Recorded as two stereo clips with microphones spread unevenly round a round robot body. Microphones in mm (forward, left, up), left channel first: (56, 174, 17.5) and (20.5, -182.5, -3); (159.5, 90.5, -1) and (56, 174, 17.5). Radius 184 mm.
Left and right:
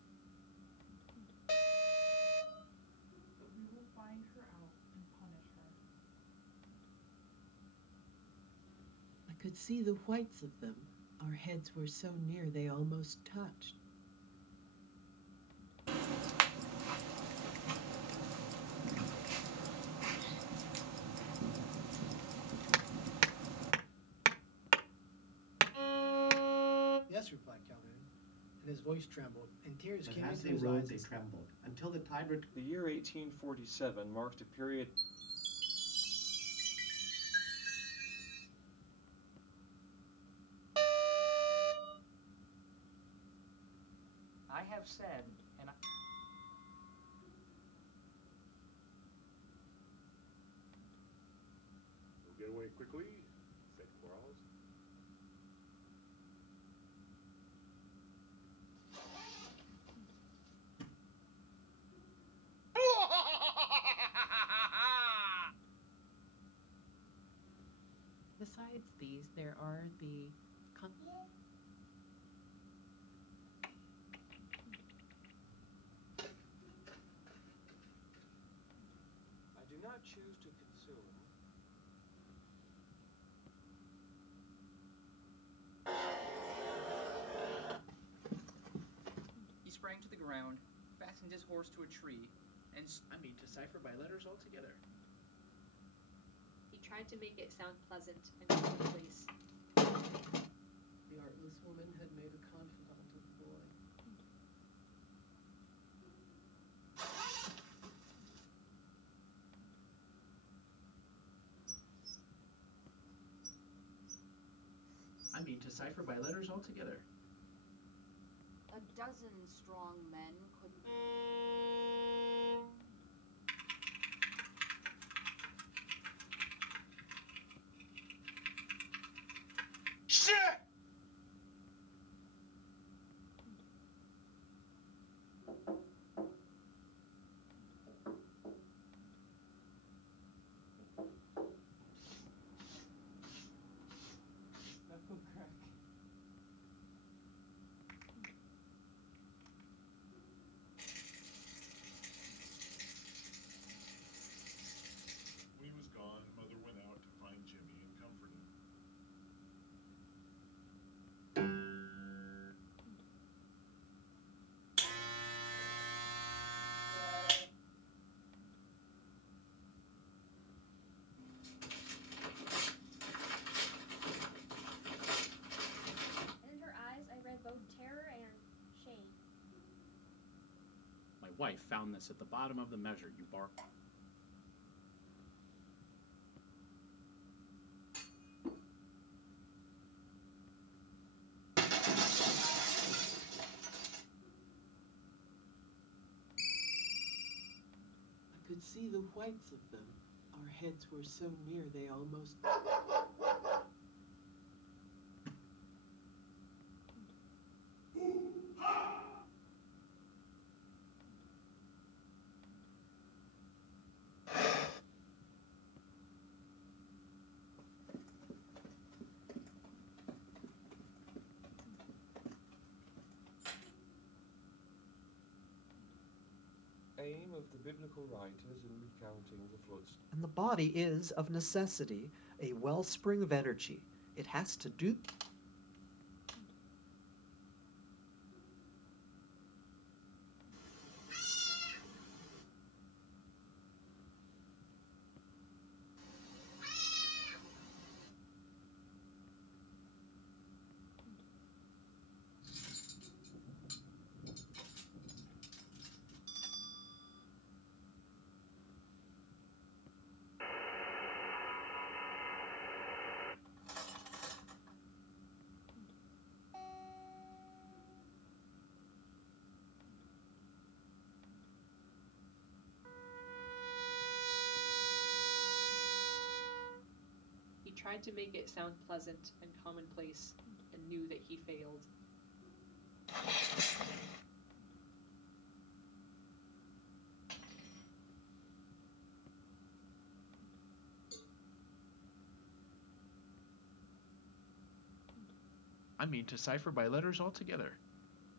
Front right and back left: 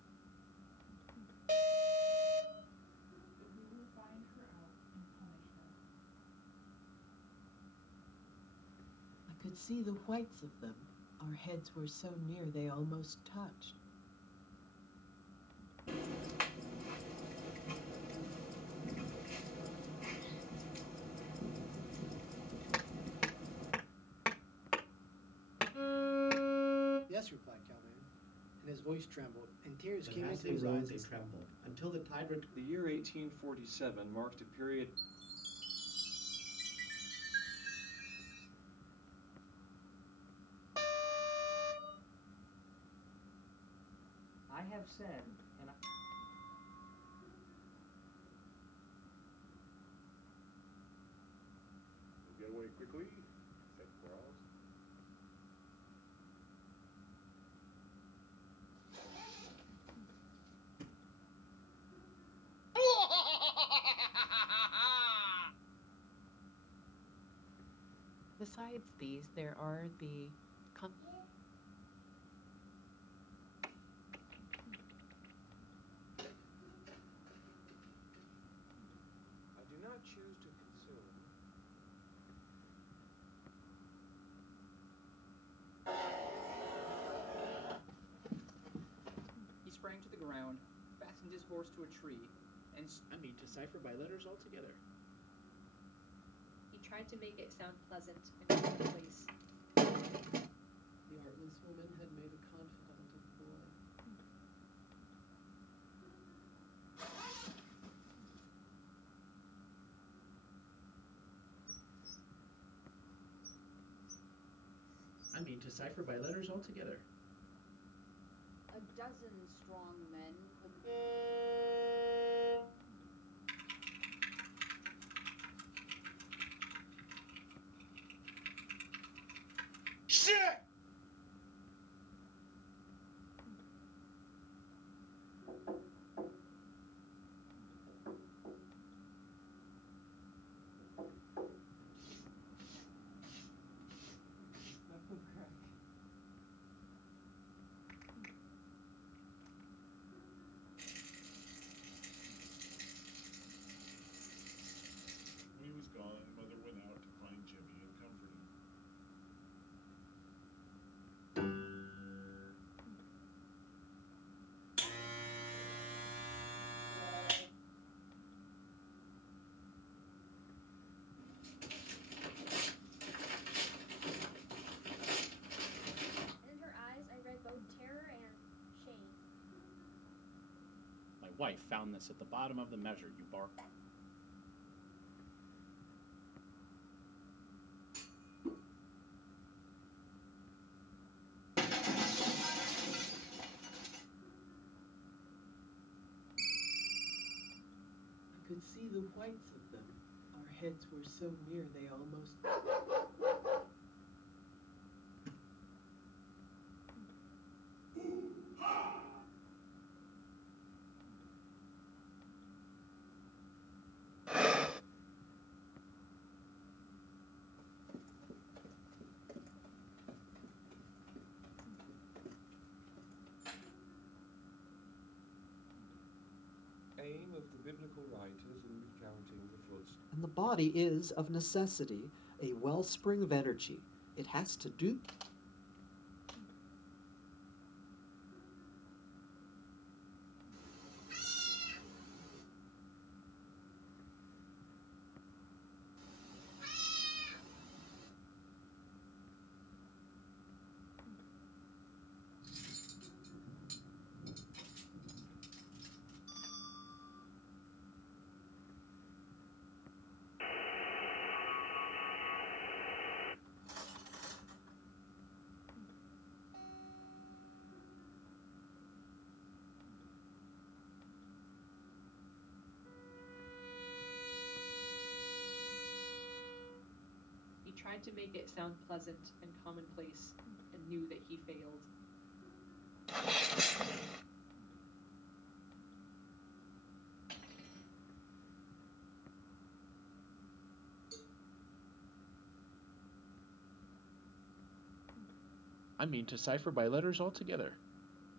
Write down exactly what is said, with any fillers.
But we will find her out and punish her. I could see the whites of them. Our heads were so near they almost touched. Yes, replied Calhoun, and his voice trembled, and tears and came into his eyes. They trembled until the tide returned. The year eighteen forty-seven marked a period. I have said, and I... We'll get away quickly, said Quarles. Besides these, there are the con I do not choose to consume. He sprang to the ground, fastened his horse to a tree, and I mean to cipher by letters altogether. He tried to make it sound pleasant in his voice. The artless woman had made a confidant of the boy. I mean to cipher by letters altogether. A dozen strong men couldn't... Shit! He was gone, and Mother went out to find Jimmy and comfort him. In her eyes, I read both terror and shame. My wife found this at the bottom of the measure, you bark. I could see the whites of them. Our heads were so near they almost... Aim of the biblical writers in recounting the floods. And the body is, of necessity, a wellspring of energy. It has to do... He tried to make it sound pleasant and commonplace, and knew that he failed. I mean to cipher by letters altogether.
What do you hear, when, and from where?
1.5 s an alarm: 115° left, 2.5 m
3.4 s a woman speaking: 145° left, 6.5 m
9.3 s a woman speaking: 45° right, 0.9 m
15.9 s ticking: 150° right, 0.6 m
22.7 s hammering: 130° right, 1.3 m
25.7 s a violin: 125° right, 2 m
27.1 s a man speaking: 140° left, 1.4 m
30.1 s a man speaking: 155° left, 7 m
32.5 s a man speaking: 170° left, 1.5 m
35.0 s a chime: 155° right, 1.8 m
40.8 s an alarm: 155° right, 1.5 m
44.5 s a man speaking: 120° right, 1.9 m
45.8 s a clink: 155° left, 5.5 m
52.2 s a man speaking: 170° right, 2.5 m
58.8 s a zipper: 160° left, 6 m
60.8 s a thud: 160° left, 4.5 m
62.8 s laughter: 20° right, 0.5 m
68.4 s a woman speaking: 35° left, 0.8 m
71.0 s a child speaking: 130° left, 6 m
73.6 s a crack: 85° left, 0.7 m
75.4 s footsteps: 145° right, 2.5 m; by 79.5 s 140° left, 6 m
79.5 s a man speaking: 160° left, 2.5 m
85.9 s a zipper: straight behind, 2.0 m
87.9 s running footsteps: 155° right, 3 m
89.7 s a man speaking: 155° right, 1.2 m
93.1 s a man speaking: 115° left, 2.5 m
96.7 s a woman speaking: straight behind, 2.5 m
98.5 s a thud: 135° left, 0.9 m
101.1 s a woman speaking: 155° left, 6 m
107.0 s a zipper: 130° right, 2.5 m
111.7 s dishes clattering: 175° left, 1.9 m
115.3 s a man speaking: 130° left, 5.5 m
118.7 s a woman speaking: 175° right, 1.7 m
120.8 s a violin: 130° left, 7 m
123.5 s typing on a keyboard: 175° left, 1.7 m
130.1 s a shout: 145° left, 2.5 m
135.5 s knocking: 165° left, 4 m
141.8 s footsteps: 155° left, 6.5 m; by 144.8 s 130° left, 6 m
144.9 s a crack: straight behind, 4.5 m
150.8 s a rattle: 150° left, 3.5 m
155.5 s a man speaking: 145° left, 3.5 m
161.3 s a piano: 160° right, 1.7 m
164.8 s a buzzer: 170° right, 3.5 m
171.2 s tearing paper: 145° left, 5 m
176.4 s a woman speaking: 160° left, 5.5 m
181.2 s a man speaking: 145° left, 0.7 m
183.6 s dripping: 140° right, 3 m
187.9 s a clunk: 170° left, 4.5 m
191.6 s breaking glass: 160° right, 2 m
196.4 s a ringtone: 130° left, 1.4 m
198.3 s a woman speaking: 170° right, 2 m
202.4 s a dog barking: 165° right, 3.5 m
205.2 s a thud: 170° left, 2.5 m
207.9 s a shout: 155° left, 5 m
214.3 s breathing: 55° left, 0.7 m
217.6 s running footsteps: 170° left, 2 m; by 223.3 s 160° left, 5.5 m
223.4 s keys jangling: 155° right, 2 m
227.0 s a man speaking: 170° left, 1.7 m
230.1 s a man speaking: 10° right, 0.8 m
235.0 s a crack: 155° right, 3 m
240.5 s a cat meowing: 155° left, 3 m
246.0 s a cat meowing: 150° left, 3 m
252.4 s cutlery clinking: 140° left, 6.5 m
256.3 s a bell: 135° right, 3 m
260.4 s a buzzer: 5° left, 0.7 m
263.4 s cutlery clinking: 175° left, 3.5 m
266.5 s a guitar: 170° left, 5.5 m
272.9 s a trumpet: 100° right, 0.8 m
277.6 s a woman speaking: 175° right, 2 m
283.1 s a sneeze: 55° left, 0.8 m
287.3 s cutlery clinking: 155° left, 5 m
291.1 s a cowbell: 160° left, 3 m
296.0 s a man speaking: 95° left, 0.5 m